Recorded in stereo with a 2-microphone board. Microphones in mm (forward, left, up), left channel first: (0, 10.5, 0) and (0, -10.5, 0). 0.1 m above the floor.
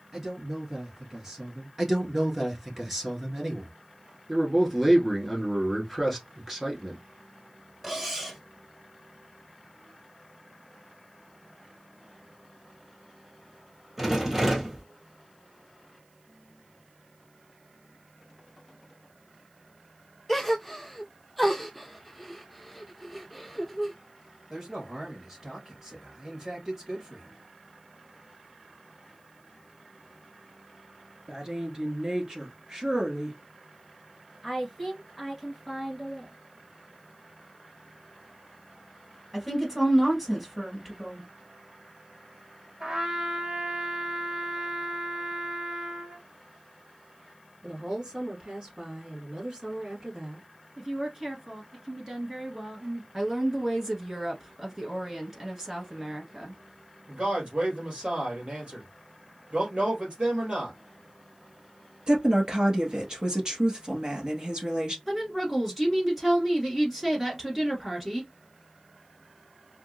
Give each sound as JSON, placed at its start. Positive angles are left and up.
{"t": 0.1, "sound": "a man speaking", "side_deg": -15, "distance_m": 2.0}
{"t": 1.8, "sound": "a man speaking", "side_deg": -15, "distance_m": 1.3}
{"t": 4.3, "sound": "a man speaking", "side_deg": -10, "distance_m": 1.4}
{"t": 7.8, "sound": "cutlery clinking", "side_deg": -15, "distance_m": 1.4}
{"t": 14.0, "sound": "a rattle", "side_deg": -20, "distance_m": 1.4}
{"t": 20.3, "sound": "a gasp", "side_deg": 5, "distance_m": 0.7}
{"t": 24.5, "sound": "a man speaking", "side_deg": -30, "distance_m": 2.5}
{"t": 31.3, "sound": "a woman speaking", "side_deg": -35, "distance_m": 1.4}
{"t": 34.4, "sound": "a woman speaking", "side_deg": -15, "distance_m": 1.9}
{"t": 39.3, "sound": "a woman speaking", "side_deg": 0, "distance_m": 1.6}
{"t": 42.8, "sound": "a trumpet", "side_deg": -40, "distance_m": 2.5}
{"t": 47.6, "sound": "a woman speaking", "side_deg": -40, "distance_m": 2.5}
{"t": 50.8, "sound": "a woman speaking", "side_deg": -25, "distance_m": 1.2}
{"t": 53.1, "sound": "a woman speaking", "side_deg": -20, "distance_m": 1.1}
{"t": 57.1, "sound": "a man speaking", "side_deg": -55, "distance_m": 2.5}
{"t": 62.1, "sound": "a woman speaking", "side_deg": -40, "distance_m": 1.7}
{"t": 65.1, "sound": "a woman speaking", "side_deg": -15, "distance_m": 1.7}